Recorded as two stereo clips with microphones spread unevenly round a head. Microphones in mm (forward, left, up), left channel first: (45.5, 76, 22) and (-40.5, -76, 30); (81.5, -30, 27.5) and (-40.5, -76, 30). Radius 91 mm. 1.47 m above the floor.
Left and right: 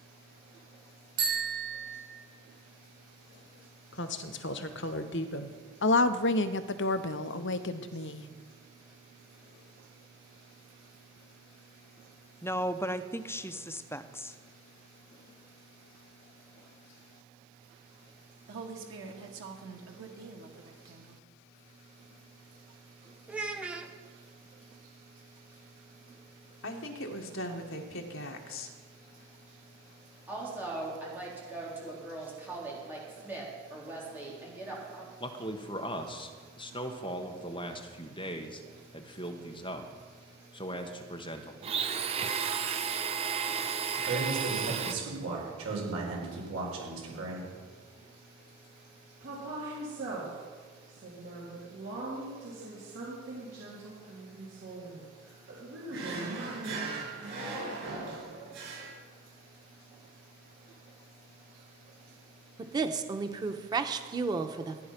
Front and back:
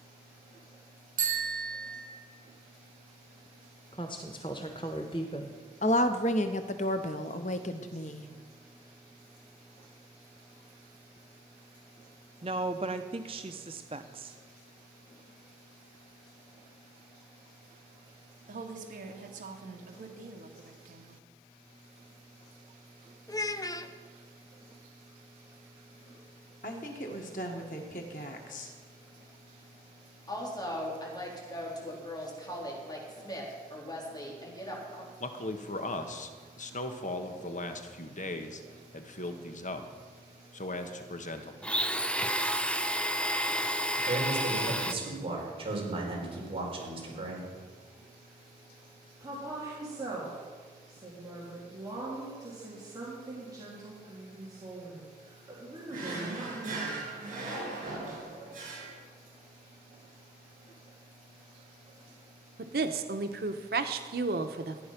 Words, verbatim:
Constance felt her color deepen. A loud ringing at the doorbell awakened me. No, but I think she suspects. The Holy Spirit had softened a good deal of the rectangle. I think it was done with a pickaxe. Also, I'd like to go to a girls' college like Smith or Wesley and get up. Luckily for us, the snowfall of the last few days had filled these up, so as to present a Where was the detective Sweetwater, chosen by them to keep watch on Mister Gray? Papa himself, said Margaret, longed to say something gentle and consoling. But this only proved fresh fuel for the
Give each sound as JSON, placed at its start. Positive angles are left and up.
{"t": 1.2, "sound": "a bicycle bell", "azimuth_deg": -145, "distance_m": 4.0}
{"t": 3.9, "sound": "a woman speaking", "azimuth_deg": 85, "distance_m": 1.0}
{"t": 5.8, "sound": "a woman speaking", "azimuth_deg": 60, "distance_m": 0.8}
{"t": 12.4, "sound": "a woman speaking", "azimuth_deg": 140, "distance_m": 0.5}
{"t": 18.5, "sound": "a woman speaking", "azimuth_deg": -140, "distance_m": 1.8}
{"t": 23.3, "sound": "a child speaking", "azimuth_deg": -40, "distance_m": 0.8}
{"t": 26.6, "sound": "a woman speaking", "azimuth_deg": 60, "distance_m": 1.5}
{"t": 30.3, "sound": "a woman speaking", "azimuth_deg": -40, "distance_m": 4.0}
{"t": 35.2, "sound": "a man speaking", "azimuth_deg": -5, "distance_m": 1.2}
{"t": 41.6, "sound": "a blender", "azimuth_deg": -60, "distance_m": 0.8}
{"t": 43.9, "sound": "a man speaking", "azimuth_deg": -115, "distance_m": 4.5}
{"t": 49.2, "sound": "a woman speaking", "azimuth_deg": -95, "distance_m": 3.5}
{"t": 55.9, "sound": "a drawer", "azimuth_deg": -135, "distance_m": 6.5}
{"t": 62.6, "sound": "a woman speaking", "azimuth_deg": 175, "distance_m": 0.8}